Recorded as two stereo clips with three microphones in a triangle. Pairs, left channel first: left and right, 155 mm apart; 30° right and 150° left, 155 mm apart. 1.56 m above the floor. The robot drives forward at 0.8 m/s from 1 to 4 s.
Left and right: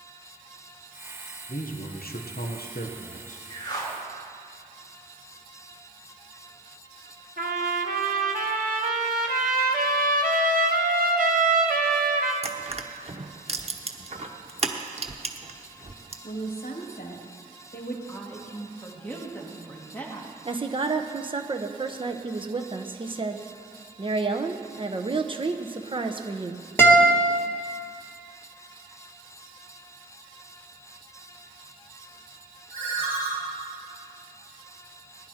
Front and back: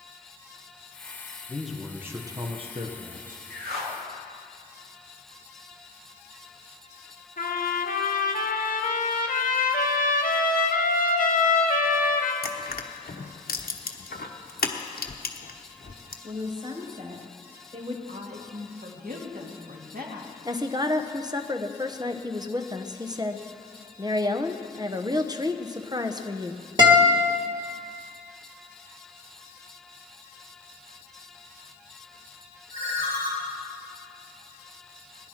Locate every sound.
1.5 s a man speaking: 55° left, 1.3 m; by 3.4 s 125° left, 1.3 m
3.5 s a whoosh: 155° left, 2 m
7.4 s a trumpet: 60° right, 1.3 m
12.4 s crushing: 40° right, 1.0 m
16.2 s a woman speaking: 115° left, 2.5 m
18.1 s a woman speaking: 170° left, 2 m
20.4 s a woman speaking: 145° right, 0.9 m
26.8 s a guitar: 145° left, 1.3 m
32.7 s a ringtone: 60° right, 5.5 m